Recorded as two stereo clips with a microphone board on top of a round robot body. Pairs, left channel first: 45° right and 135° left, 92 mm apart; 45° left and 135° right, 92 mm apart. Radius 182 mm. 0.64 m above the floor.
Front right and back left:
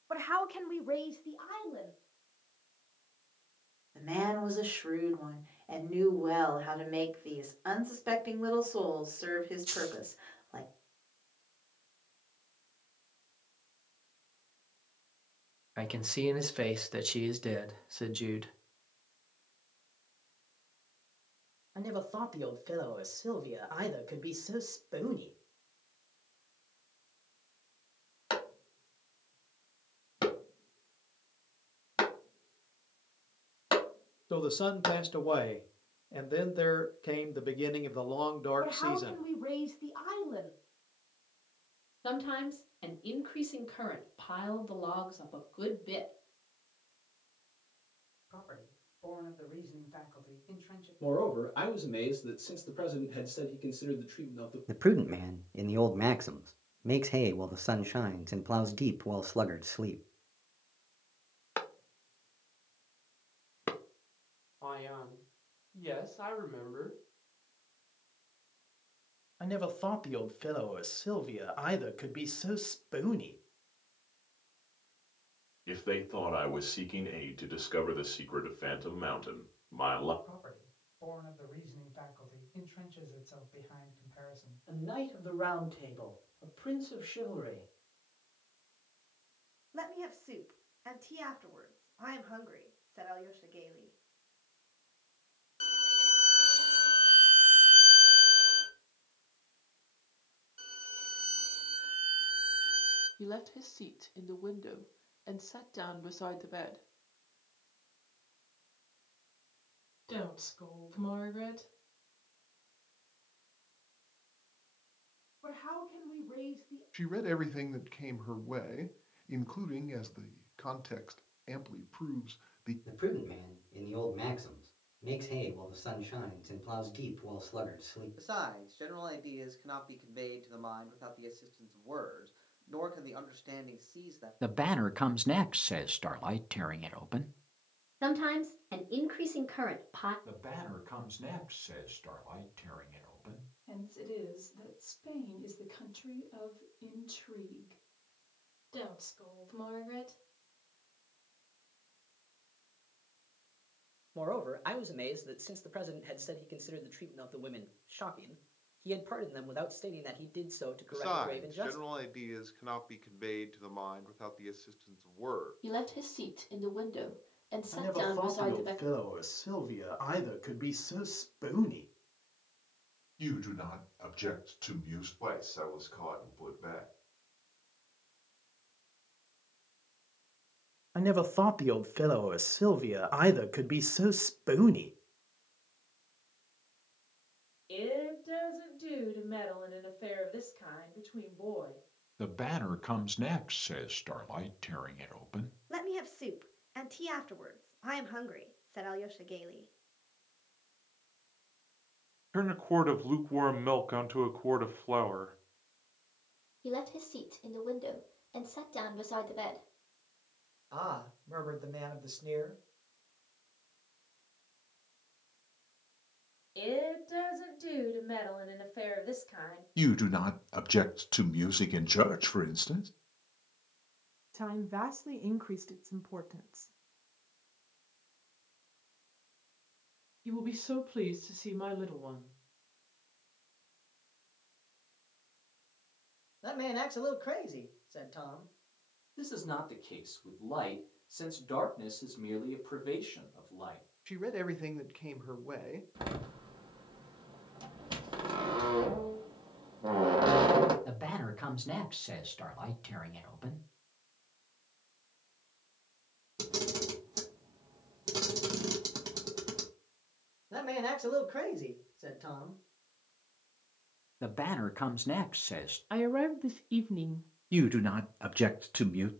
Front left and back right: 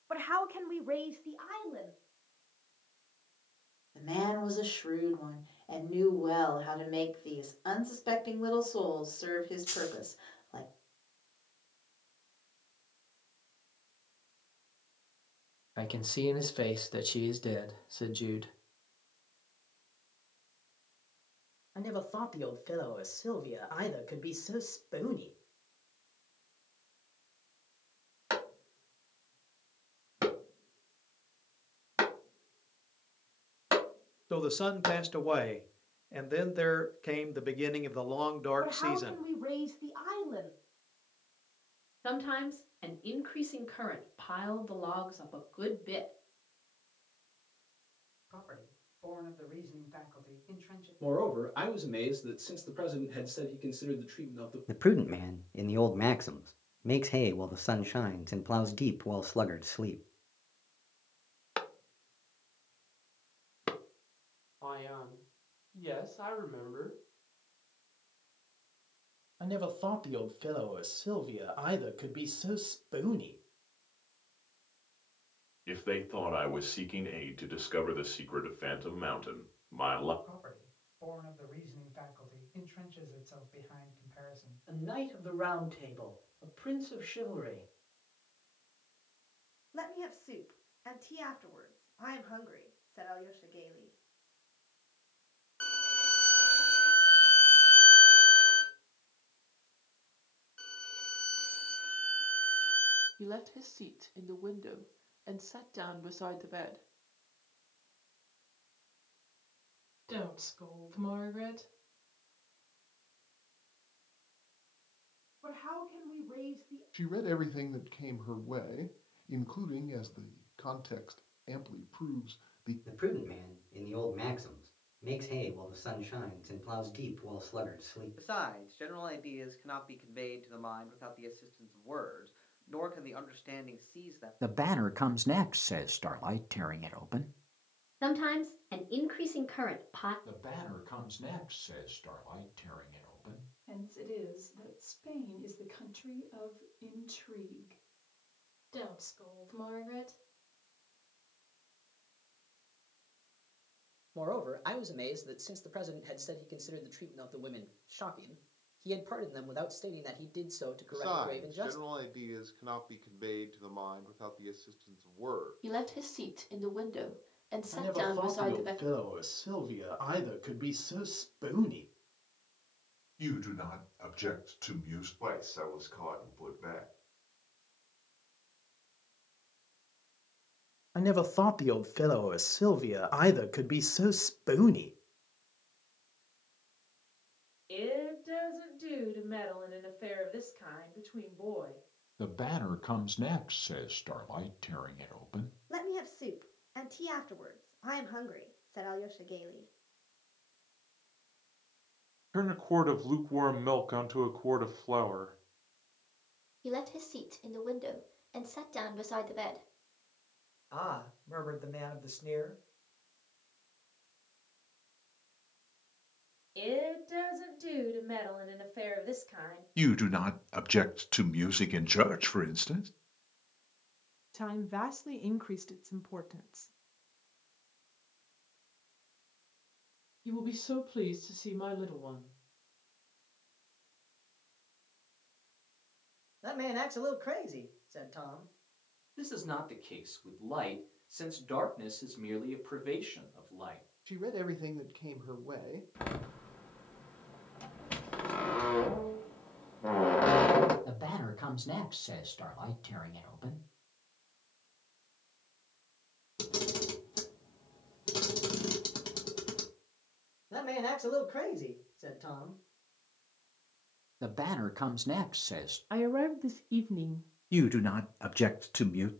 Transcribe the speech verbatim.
But how can we raise the island? The man was a shrewd one, and knew well how to make these unsuspecting little souls serve his purpose. Like "I can see in his face that she is dead," said Jude. I never thought the old fellow or Sylvia either could be so spoony. So the sun passed away, and then there came the beginning of the long, dark But how season. can we raise the island? Sometimes an increasing current piled the logs up a good bit. Property, born of the reasoning faculty, intrencheth. Moreover, I was amazed that since the president had said he considered the treatment of the The prudent man, in the old maxims, makes hay while the sun shines and plows deep while sluggards sleep. Ion. Yes, I remember. I never thought the old fellow or Sylvia either could be so spoony. If they thought I was seeking aid to discover the secret of Phantom Mountain, my luck. Property, born of the reasoning faculty, entrenches itself behind comparison. A knight of the Round Table, a prince of chivalry. Let me have soup, and tea afterwards. I am hungry, said Alyosha gaily. He left his seat in the window and sat down beside the bed. Don't scold, Margaret. But how can we raise the... She read everything that came her way, including, as the context amply proves, the... The prudent man, in the old maxims, makes hay while the sun shines and plows deep while sluggards sleep. Besides, general ideas cannot be conveyed to the mind without the assistance of words, nor can the understanding seize them. The banner comes next, says Starlight, tearing it open. Sometimes an increasing current pot. The banner comes next, says Starlight, tearing it open. Hence it is that Spain is the country of intrigue. Don't scold, Margaret. Moreover, I was amazed that since the president had said he considered the treatment of the women shocking, he had pardoned them without stating that he did so to correct Besides, grave injustice. General ideas cannot be conveyed to the mind without the assistance of words. He left his seat in the window and sat down beside the bed. I never thought the old fellow or Sylvia either could be so spoony. You do not object to music? Twice I was caught and put back. I never thought the old fellow or Sylvia either could be so spoony. It doesn't do to meddle in an affair of this kind between boys. The banner comes next, says Starlight, tearing it open. Let me have soup, and tea afterwards. I am hungry, said Alyosha gaily. Turn a quart of lukewarm milk onto a quart of flour. He left his seat in the window and sat down beside the bed. Ah, murmured the man of the sneer. It doesn't do to meddle in an affair of this kind. You do not object to music in church, for instance? Time vastly increased its importance. You will be so pleased to see my little one. That man acts a little crazy, said Tom. This is not the case with light, since darkness is merely a privation of light. She read everything that came her way. The banner comes next, says Starlight, tearing it open. That man acts a little crazy, said Tom. The banner comes next, says... I arrived this evening. You do not object to mute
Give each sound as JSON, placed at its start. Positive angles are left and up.
{"t": 0.1, "sound": "a woman speaking", "azimuth_deg": 165, "distance_m": 0.8}
{"t": 4.0, "sound": "a woman speaking", "azimuth_deg": 65, "distance_m": 1.6}
{"t": 9.7, "sound": "a dropped coin", "azimuth_deg": 115, "distance_m": 0.8}
{"t": 15.8, "sound": "a man speaking", "azimuth_deg": 55, "distance_m": 0.8}
{"t": 21.8, "sound": "a man speaking", "azimuth_deg": 95, "distance_m": 1.4}
{"t": 28.3, "sound": "a clap", "azimuth_deg": -75, "distance_m": 1.6}
{"t": 34.3, "sound": "a man speaking", "azimuth_deg": -40, "distance_m": 0.8}
{"t": 38.6, "sound": "a woman speaking", "azimuth_deg": -80, "distance_m": 1.8}
{"t": 42.0, "sound": "a woman speaking", "azimuth_deg": -25, "distance_m": 1.7}
{"t": 48.3, "sound": "a man speaking", "azimuth_deg": -30, "distance_m": 3.0}
{"t": 51.0, "sound": "a man speaking", "azimuth_deg": -60, "distance_m": 2.0}
{"t": 54.7, "sound": "a man speaking", "azimuth_deg": 95, "distance_m": 0.6}
{"t": 61.6, "sound": "a clap", "azimuth_deg": -15, "distance_m": 0.8}
{"t": 64.6, "sound": "a man speaking", "azimuth_deg": 5, "distance_m": 1.9}
{"t": 69.4, "sound": "a man speaking", "azimuth_deg": -125, "distance_m": 0.9}
{"t": 75.7, "sound": "a man speaking", "azimuth_deg": -20, "distance_m": 1.8}
{"t": 80.2, "sound": "a man speaking", "azimuth_deg": -30, "distance_m": 3.0}
{"t": 84.7, "sound": "a man speaking", "azimuth_deg": -30, "distance_m": 2.5}
{"t": 89.7, "sound": "a woman speaking", "azimuth_deg": 90, "distance_m": 1.3}
{"t": 95.6, "sound": "a violin", "azimuth_deg": -30, "distance_m": 0.5}
{"t": 100.6, "sound": "a violin", "azimuth_deg": 125, "distance_m": 0.7}
{"t": 103.2, "sound": "a woman speaking", "azimuth_deg": -85, "distance_m": 0.8}
{"t": 110.1, "sound": "a woman speaking", "azimuth_deg": -65, "distance_m": 3.0}
{"t": 115.4, "sound": "a woman speaking", "azimuth_deg": -85, "distance_m": 1.6}
{"t": 116.9, "sound": "a man speaking", "azimuth_deg": 35, "distance_m": 0.8}
{"t": 122.8, "sound": "a man speaking", "azimuth_deg": -25, "distance_m": 3.0}
{"t": 128.2, "sound": "a man speaking", "azimuth_deg": 115, "distance_m": 1.0}
{"t": 134.4, "sound": "a man speaking", "azimuth_deg": -155, "distance_m": 0.5}
{"t": 138.0, "sound": "a woman speaking", "azimuth_deg": 95, "distance_m": 1.2}
{"t": 140.2, "sound": "a man speaking", "azimuth_deg": 75, "distance_m": 2.0}
{"t": 143.7, "sound": "a woman speaking", "azimuth_deg": -25, "distance_m": 2.5}
{"t": 148.7, "sound": "a woman speaking", "azimuth_deg": -15, "distance_m": 2.0}
{"t": 154.2, "sound": "a man speaking", "azimuth_deg": -165, "distance_m": 0.9}
{"t": 160.9, "sound": "a man speaking", "azimuth_deg": -125, "distance_m": 0.7}
{"t": 165.6, "sound": "a woman speaking", "azimuth_deg": -50, "distance_m": 1.7}
{"t": 167.7, "sound": "a man speaking", "azimuth_deg": -95, "distance_m": 1.2}
{"t": 173.2, "sound": "a man speaking", "azimuth_deg": -10, "distance_m": 2.0}
{"t": 175.2, "sound": "a man speaking", "azimuth_deg": -30, "distance_m": 3.0}
{"t": 180.9, "sound": "a man speaking", "azimuth_deg": 85, "distance_m": 0.6}
{"t": 187.7, "sound": "a woman speaking", "azimuth_deg": -30, "distance_m": 2.5}
{"t": 192.2, "sound": "a man speaking", "azimuth_deg": 40, "distance_m": 0.7}
{"t": 195.7, "sound": "a woman speaking", "azimuth_deg": 40, "distance_m": 1.1}
{"t": 202.3, "sound": "a man speaking", "azimuth_deg": -165, "distance_m": 0.7}
{"t": 206.6, "sound": "a woman speaking", "azimuth_deg": -40, "distance_m": 1.7}
{"t": 210.7, "sound": "a man speaking", "azimuth_deg": 105, "distance_m": 1.3}
{"t": 216.6, "sound": "a woman speaking", "azimuth_deg": -85, "distance_m": 1.5}
{"t": 219.8, "sound": "a man speaking", "azimuth_deg": -30, "distance_m": 0.6}
{"t": 224.3, "sound": "a woman speaking", "azimuth_deg": 125, "distance_m": 0.6}
{"t": 230.2, "sound": "a woman speaking", "azimuth_deg": 65, "distance_m": 1.1}
{"t": 236.4, "sound": "a man speaking", "azimuth_deg": -80, "distance_m": 1.3}
{"t": 239.2, "sound": "a man speaking", "azimuth_deg": -60, "distance_m": 1.5}
{"t": 244.1, "sound": "a man speaking", "azimuth_deg": -145, "distance_m": 0.8}
{"t": 245.9, "sound": "a door slam", "azimuth_deg": 120, "distance_m": 1.0}
{"t": 250.8, "sound": "a man speaking", "azimuth_deg": 30, "distance_m": 1.7}
{"t": 256.4, "sound": "a camera shutter", "azimuth_deg": 85, "distance_m": 0.6}
{"t": 260.5, "sound": "a man speaking", "azimuth_deg": 90, "distance_m": 1.4}
{"t": 264.2, "sound": "a man speaking", "azimuth_deg": -105, "distance_m": 0.7}
{"t": 265.9, "sound": "a woman speaking", "azimuth_deg": -155, "distance_m": 0.6}
{"t": 267.5, "sound": "a man speaking", "azimuth_deg": 80, "distance_m": 0.6}